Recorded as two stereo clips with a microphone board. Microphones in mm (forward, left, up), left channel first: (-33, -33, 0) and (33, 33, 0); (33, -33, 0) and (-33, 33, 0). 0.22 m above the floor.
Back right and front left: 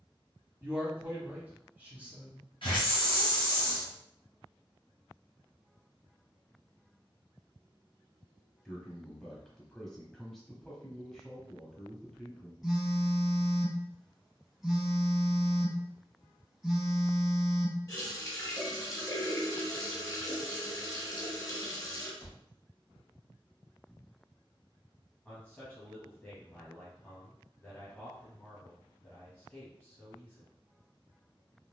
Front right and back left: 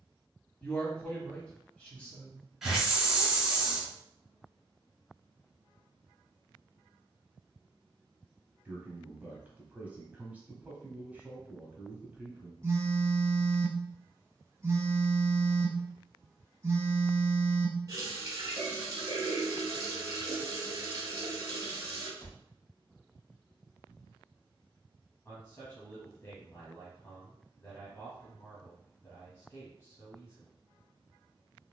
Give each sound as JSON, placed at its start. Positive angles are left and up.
{"t": 0.6, "sound": "a man speaking", "azimuth_deg": 10, "distance_m": 1.1}
{"t": 2.6, "sound": "a hiss", "azimuth_deg": -140, "distance_m": 1.8}
{"t": 8.7, "sound": "a man speaking", "azimuth_deg": 150, "distance_m": 1.1}
{"t": 12.6, "sound": "a phone buzzing", "azimuth_deg": 140, "distance_m": 1.7}
{"t": 17.9, "sound": "a running tap", "azimuth_deg": 180, "distance_m": 1.5}
{"t": 22.2, "sound": "a cupboard door", "azimuth_deg": -100, "distance_m": 2.0}
{"t": 25.2, "sound": "a man speaking", "azimuth_deg": -75, "distance_m": 1.3}